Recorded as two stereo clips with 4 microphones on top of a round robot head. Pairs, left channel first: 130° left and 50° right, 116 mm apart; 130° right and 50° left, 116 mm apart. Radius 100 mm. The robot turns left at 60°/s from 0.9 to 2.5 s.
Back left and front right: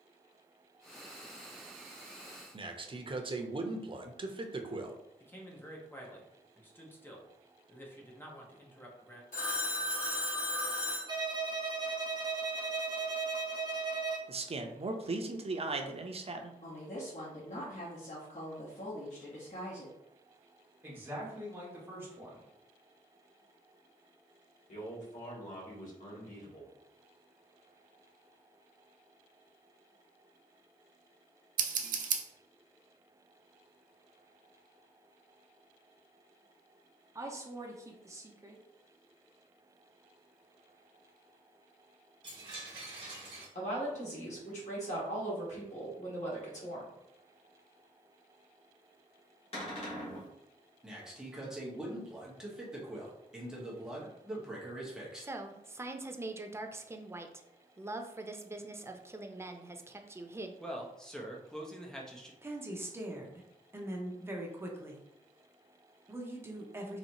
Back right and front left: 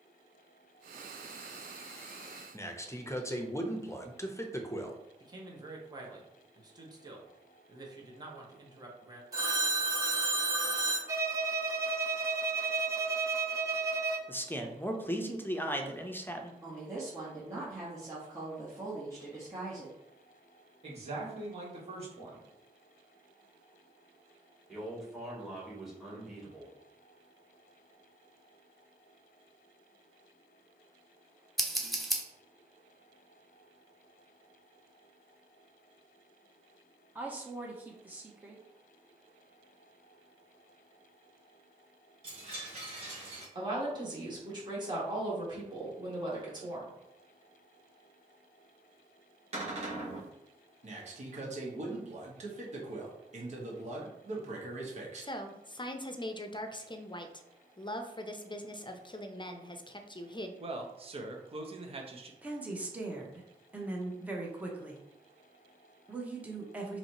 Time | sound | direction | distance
2.5 | a man speaking | 70° right | 0.7 m
5.2 | a man speaking | 70° left | 1.1 m
9.3 | a phone ringing | 110° left | 1.5 m
11.1 | a violin | 10° right | 0.8 m
14.3 | a man speaking | 60° right | 0.7 m
16.6 | a woman speaking | 115° left | 1.1 m
20.8 | a man speaking | 20° left | 1.8 m
24.7 | a man speaking | 135° left | 2 m
31.6 | scissors | 40° right | 0.7 m
37.1 | a woman speaking | 15° right | 0.8 m
42.2 | a chime | 5° left | 1.7 m
43.5 | a woman speaking | 105° left | 1.9 m
49.5 | a cupboard door | 90° left | 1.6 m
50.8 | a man speaking | 35° left | 1.3 m
55.2 | a woman speaking | 110° right | 0.6 m
60.6 | a man speaking | 45° left | 0.9 m
62.4 | a woman speaking | 10° right | 1.0 m